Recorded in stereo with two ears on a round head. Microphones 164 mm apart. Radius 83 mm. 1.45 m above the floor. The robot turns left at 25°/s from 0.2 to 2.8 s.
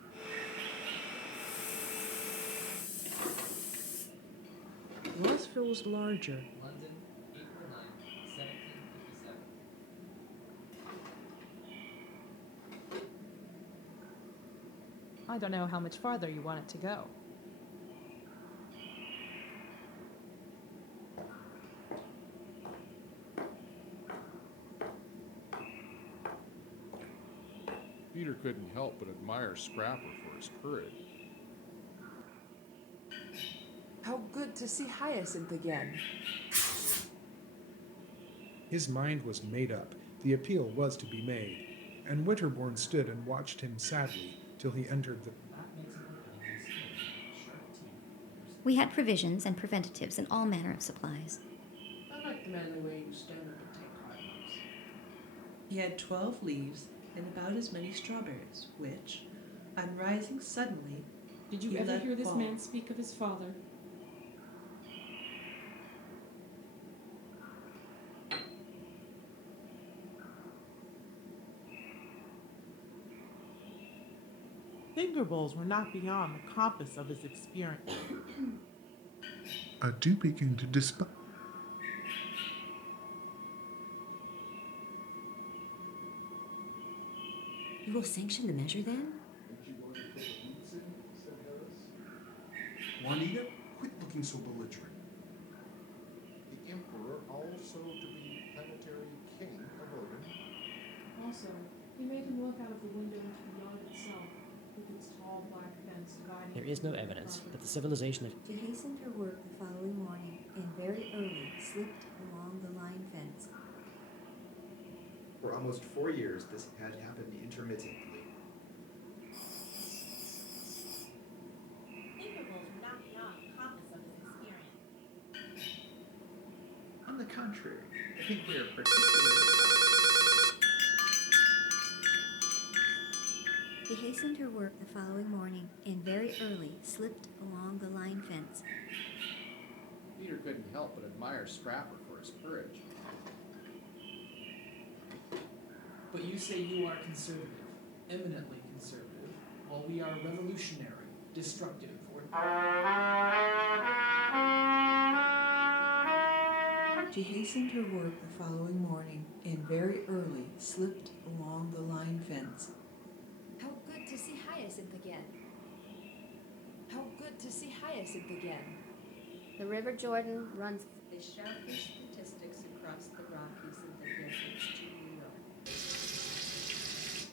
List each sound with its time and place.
1.3 s a hiss: 85° left, 3 m; by 4.0 s 45° left, 3 m
3.0 s a drawer: 35° right (ahead or behind), 4.5 m
5.2 s a woman speaking: 60° right (ahead or behind), 0.7 m
6.5 s a man speaking: 40° left (ahead or behind), 5.5 m
10.7 s a drawer: 20° left (ahead or behind), 6.5 m
15.3 s a woman speaking: 20° left (ahead or behind), 0.7 m
21.2 s footsteps: 45° left (ahead or behind), 3.5 m; by 27.8 s 35° left (ahead or behind), 3 m
28.1 s a man speaking: 40° left (ahead or behind), 0.6 m
34.0 s a woman speaking: 15° right (ahead or behind), 1.2 m
36.5 s tearing paper: 15° right (ahead or behind), 4 m
38.7 s a man speaking: 40° right (ahead or behind), 0.8 m
45.4 s a man speaking: 30° left (ahead or behind), 7.5 m
48.6 s a woman speaking: 40° left (ahead or behind), 0.7 m
52.1 s a woman speaking: 20° left (ahead or behind), 7 m
55.7 s a woman speaking: 55° right (ahead or behind), 2 m
61.5 s a woman speaking: 40° right (ahead or behind), 2 m
68.3 s a piano: 30° right (ahead or behind), 3 m
75.0 s a woman speaking: 25° left (ahead or behind), 0.5 m
77.9 s a cough: 35° right (ahead or behind), 2.0 m
79.8 s a man speaking: 75° right (ahead or behind), 0.7 m
81.2 s a flute: 25° right (ahead or behind), 3.5 m
87.9 s a woman speaking: 60° left (ahead or behind), 1.1 m
89.5 s a man speaking: 30° left (ahead or behind), 4 m
93.0 s a man speaking: 55° left (ahead or behind), 1.8 m
96.5 s a man speaking: 25° left (ahead or behind), 2 m
101.2 s a woman speaking: 20° left (ahead or behind), 2.5 m
106.5 s a man speaking: 35° right (ahead or behind), 0.6 m
108.5 s a woman speaking: 15° right (ahead or behind), 1.9 m
115.4 s a man speaking: 50° left (ahead or behind), 3 m
119.3 s writing: 35° left (ahead or behind), 6.5 m
122.2 s a woman speaking: 30° left (ahead or behind), 7 m
127.1 s a man speaking: 65° right (ahead or behind), 2 m
128.8 s a ringtone: 20° right (ahead or behind), 0.7 m
130.6 s a doorbell: 40° left (ahead or behind), 0.5 m
133.9 s a woman speaking: 70° left (ahead or behind), 0.7 m
140.2 s a man speaking: 30° left (ahead or behind), 2 m
142.9 s a drawer: 20° right (ahead or behind), 3.5 m
146.1 s a man speaking: 35° right (ahead or behind), 3 m
152.3 s a trumpet: 5° right (ahead or behind), 6 m
157.1 s a woman speaking: 30° left (ahead or behind), 2 m
163.6 s a woman speaking: 55° left (ahead or behind), 1.9 m
166.9 s a woman speaking: 35° left (ahead or behind), 1.7 m
169.6 s a woman speaking: 15° right (ahead or behind), 1.0 m
171.1 s a woman speaking: 55° left (ahead or behind), 3 m
175.7 s frying: 50° right (ahead or behind), 2.5 m